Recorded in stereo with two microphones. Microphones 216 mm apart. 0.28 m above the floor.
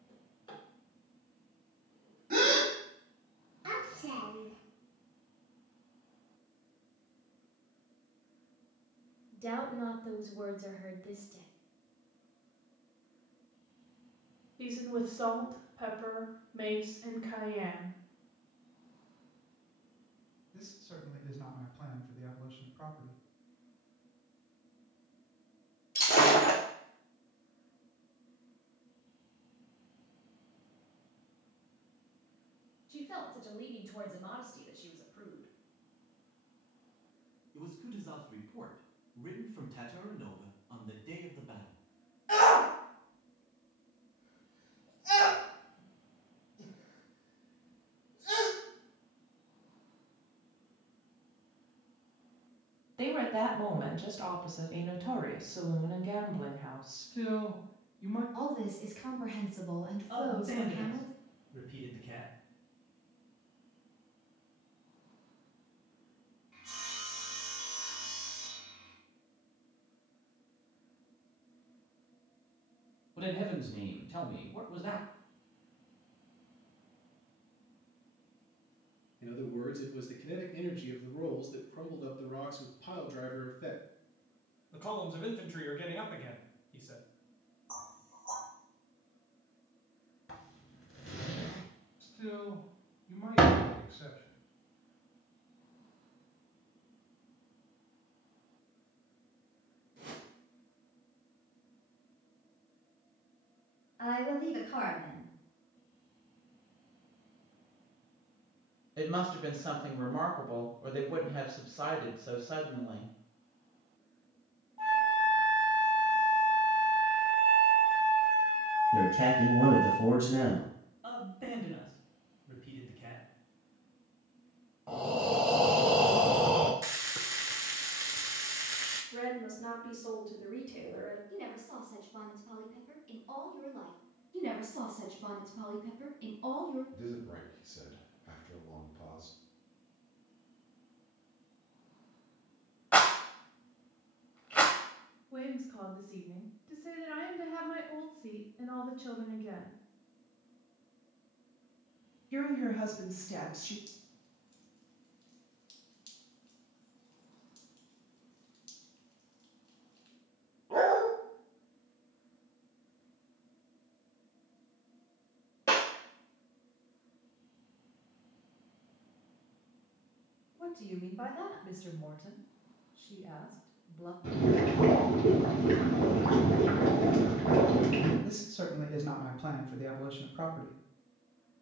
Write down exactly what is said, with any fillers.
Action. Doubt not those words are heard this day. Season with salt, pepper, mace, and cayenne. This certainly is not my plan for the abolition of property. She felt such a leaning towards immodesty that she was a prude. It was Kutuzov's report, written from Tatarinova on the day of the battle. They were at that moment just opposite a notorious saloon and gambling house. Still, you might... All this is comprehensible and flows from Hamlet... repeated the cat. But in heaven's name, tell me, what was that? In other words, it was the kinetic energy of the rolls that crumbled up the rocks with pile-driver effect. The columns of infantry are getting up again, he said. Still, you might make an exception. I will leave a card, then. It must have been something remarkable, or they wouldn't have subsided so suddenly. They're attacking one at the forge now. Abandon us, repeated the cat. Bread must not be sold to the retailer at... You never saw such bonnets, Polly Pepper, in all your life. You never saw such bonnets, Polly Pepper, in all your... It isn't right, he said, after a long pause. Williams called this evening to say that I am to have my old seat and all the children again. During her husband's stabs, she... What do you mean by that, Mister Morton? She asked, bluffly. This certainly is not my plan for the abolition of property.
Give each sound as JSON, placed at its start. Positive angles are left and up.
{"t": 0.1, "sound": "a drawer", "side_deg": 20, "distance_m": 2.0}
{"t": 2.3, "sound": "a gasp", "side_deg": -45, "distance_m": 1.1}
{"t": 3.6, "sound": "a child speaking", "side_deg": -20, "distance_m": 2.5}
{"t": 9.3, "sound": "a woman speaking", "side_deg": -10, "distance_m": 1.0}
{"t": 14.6, "sound": "a woman speaking", "side_deg": -20, "distance_m": 0.9}
{"t": 20.5, "sound": "a man speaking", "side_deg": -5, "distance_m": 1.9}
{"t": 25.9, "sound": "breaking glass", "side_deg": 45, "distance_m": 1.3}
{"t": 32.9, "sound": "a woman speaking", "side_deg": 15, "distance_m": 1.4}
{"t": 37.5, "sound": "a man speaking", "side_deg": -20, "distance_m": 2.0}
{"t": 42.3, "sound": "a shout", "side_deg": 40, "distance_m": 1.4}
{"t": 53.0, "sound": "a woman speaking", "side_deg": -20, "distance_m": 1.2}
{"t": 57.0, "sound": "a man speaking", "side_deg": 25, "distance_m": 1.9}
{"t": 58.3, "sound": "a woman speaking", "side_deg": 0, "distance_m": 1.8}
{"t": 60.1, "sound": "a man speaking", "side_deg": -35, "distance_m": 1.4}
{"t": 66.5, "sound": "sawing", "side_deg": 0, "distance_m": 2.5}
{"t": 73.2, "sound": "a man speaking", "side_deg": 30, "distance_m": 2.0}
{"t": 79.2, "sound": "a man speaking", "side_deg": 50, "distance_m": 1.3}
{"t": 84.7, "sound": "a man speaking", "side_deg": 10, "distance_m": 1.1}
{"t": 87.7, "sound": "knocking", "side_deg": -20, "distance_m": 2.5}
{"t": 90.3, "sound": "a zipper", "side_deg": 80, "distance_m": 1.2}
{"t": 92.0, "sound": "a man speaking", "side_deg": 10, "distance_m": 1.8}
{"t": 93.4, "sound": "a door slam", "side_deg": 0, "distance_m": 0.8}
{"t": 100.0, "sound": "a whoosh", "side_deg": -55, "distance_m": 0.8}
{"t": 104.0, "sound": "a woman speaking", "side_deg": 45, "distance_m": 2.0}
{"t": 109.0, "sound": "a woman speaking", "side_deg": -20, "distance_m": 1.0}
{"t": 114.8, "sound": "a flute", "side_deg": -25, "distance_m": 1.1}
{"t": 118.9, "sound": "a man speaking", "side_deg": -15, "distance_m": 1.2}
{"t": 121.0, "sound": "a man speaking", "side_deg": -40, "distance_m": 1.6}
{"t": 124.9, "sound": "breathing", "side_deg": -5, "distance_m": 0.7}
{"t": 126.8, "sound": "frying", "side_deg": -15, "distance_m": 0.5}
{"t": 129.1, "sound": "a woman speaking", "side_deg": 40, "distance_m": 1.6}
{"t": 131.3, "sound": "a woman speaking", "side_deg": -35, "distance_m": 2.5}
{"t": 134.3, "sound": "a woman speaking", "side_deg": -50, "distance_m": 2.5}
{"t": 136.9, "sound": "a man speaking", "side_deg": 20, "distance_m": 1.7}
{"t": 142.9, "sound": "a rattle", "side_deg": 5, "distance_m": 0.6}
{"t": 145.3, "sound": "a woman speaking", "side_deg": -10, "distance_m": 0.9}
{"t": 152.3, "sound": "a woman speaking", "side_deg": 40, "distance_m": 1.4}
{"t": 153.9, "sound": "dripping", "side_deg": 55, "distance_m": 1.0}
{"t": 160.7, "sound": "a dog barking", "side_deg": -25, "distance_m": 0.9}
{"t": 165.7, "sound": "breaking glass", "side_deg": 15, "distance_m": 2.0}
{"t": 170.6, "sound": "a woman speaking", "side_deg": 10, "distance_m": 1.1}
{"t": 174.2, "sound": "boiling", "side_deg": 40, "distance_m": 1.7}
{"t": 178.2, "sound": "a man speaking", "side_deg": -30, "distance_m": 1.1}